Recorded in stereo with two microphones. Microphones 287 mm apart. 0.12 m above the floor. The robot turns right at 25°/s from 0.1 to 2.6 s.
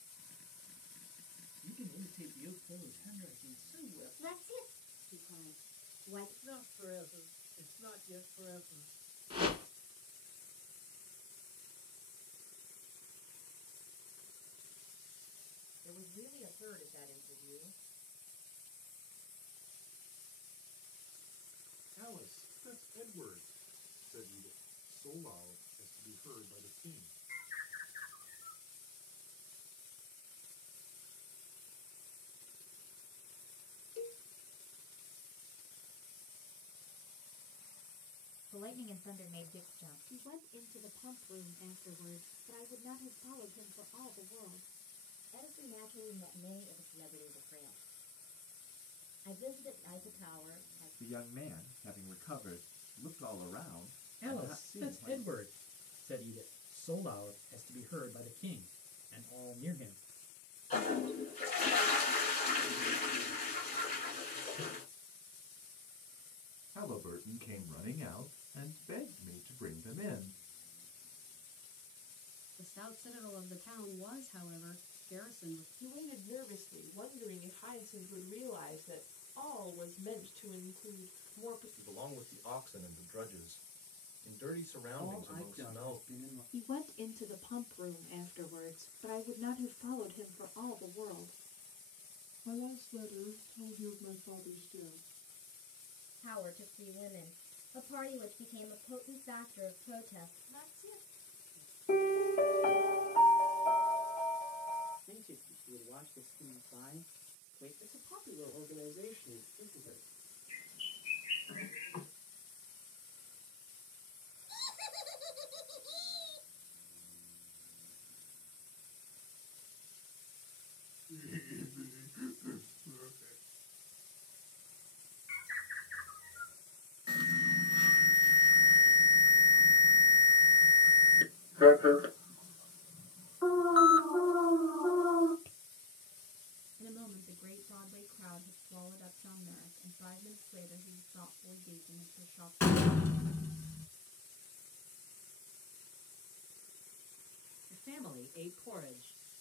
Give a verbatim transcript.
You can imitate the oak fellow's handwriting so well. That's it, he cried. Wipe. It's not forever. It's not yet forever. There was really a third at that interview. Alice, that's Edward, said Edith, so loud as to be heard by the king. The lightning and thunder made Dick jump. He went into the pump room afterward, but I would not have followed him for all the world. Edison naturally met many of the celebrities of France. I visited Eiffel Tower. The young man, having recovered, looked all around. Alice, that's Edward, said Edith, so loud as to be heard by the king and all near him. Haliburton came running out and begged me to bring them in. The stout citadel of the town was, however, garrisoned. He waited nervously, wondering if Hyacinth would realize that all was meant to include more people, along with the oxen and the drudges, in dirty surroundings among snow. He went into the pump room afterwards, but I would not have followed him for all the world. My last letter told you of my father's death. Power to free women, a party which became a potent factor of protest. That's it. Anxious that you would watch this thing fly. Wait, it's a popular organization, isn't it? In a moment, the great Broadway crowd had swallowed up John Merrick, and five minutes later he was thoughtfully gazing into the shop. The family ate porridge,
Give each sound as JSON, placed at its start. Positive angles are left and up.
{"t": 1.6, "sound": "a man speaking", "side_deg": -35, "distance_m": 1.9}
{"t": 4.2, "sound": "a woman speaking", "side_deg": -5, "distance_m": 2.0}
{"t": 6.4, "sound": "a man speaking", "side_deg": 5, "distance_m": 1.5}
{"t": 9.3, "sound": "a whoosh", "side_deg": -20, "distance_m": 0.8}
{"t": 15.8, "sound": "a woman speaking", "side_deg": 25, "distance_m": 1.9}
{"t": 22.0, "sound": "a man speaking", "side_deg": -10, "distance_m": 1.4}
{"t": 27.3, "sound": "a bird", "side_deg": 30, "distance_m": 0.5}
{"t": 34.0, "sound": "a cowbell", "side_deg": 20, "distance_m": 0.5}
{"t": 38.5, "sound": "a woman speaking", "side_deg": 15, "distance_m": 1.3}
{"t": 40.1, "sound": "a woman speaking", "side_deg": -15, "distance_m": 1.5}
{"t": 45.3, "sound": "a woman speaking", "side_deg": 30, "distance_m": 1.9}
{"t": 51.0, "sound": "a man speaking", "side_deg": 10, "distance_m": 1.6}
{"t": 54.2, "sound": "a man speaking", "side_deg": -40, "distance_m": 1.8}
{"t": 60.7, "sound": "a toilet flushing", "side_deg": 20, "distance_m": 1.6}
{"t": 66.8, "sound": "a man speaking", "side_deg": -10, "distance_m": 1.3}
{"t": 72.6, "sound": "a woman speaking", "side_deg": 0, "distance_m": 1.1}
{"t": 75.8, "sound": "a woman speaking", "side_deg": 25, "distance_m": 1.7}
{"t": 81.8, "sound": "a man speaking", "side_deg": 5, "distance_m": 1.4}
{"t": 85.0, "sound": "a man speaking", "side_deg": -35, "distance_m": 2.0}
{"t": 86.5, "sound": "a woman speaking", "side_deg": 20, "distance_m": 1.6}
{"t": 92.5, "sound": "a woman speaking", "side_deg": 20, "distance_m": 1.5}
{"t": 96.2, "sound": "a woman speaking", "side_deg": 30, "distance_m": 1.7}
{"t": 100.5, "sound": "a woman speaking", "side_deg": -5, "distance_m": 2.0}
{"t": 101.9, "sound": "a piano", "side_deg": 30, "distance_m": 0.8}
{"t": 105.1, "sound": "a man speaking", "side_deg": -5, "distance_m": 1.3}
{"t": 107.8, "sound": "a woman speaking", "side_deg": -20, "distance_m": 1.9}
{"t": 110.5, "sound": "a bird", "side_deg": 25, "distance_m": 1.0}
{"t": 114.5, "sound": "laughter", "side_deg": 35, "distance_m": 1.6}
{"t": 121.1, "sound": "laughter", "side_deg": -5, "distance_m": 1.1}
{"t": 125.3, "sound": "a bird", "side_deg": -45, "distance_m": 1.4}
{"t": 127.1, "sound": "an alarm", "side_deg": -15, "distance_m": 0.9}
{"t": 133.4, "sound": "an alarm", "side_deg": 0, "distance_m": 1.2}
{"t": 135.4, "sound": "tapping", "side_deg": 10, "distance_m": 0.6}
{"t": 136.8, "sound": "a woman speaking", "side_deg": -40, "distance_m": 1.8}
{"t": 142.6, "sound": "a door slam", "side_deg": 10, "distance_m": 0.8}
{"t": 147.7, "sound": "a man speaking", "side_deg": -5, "distance_m": 1.4}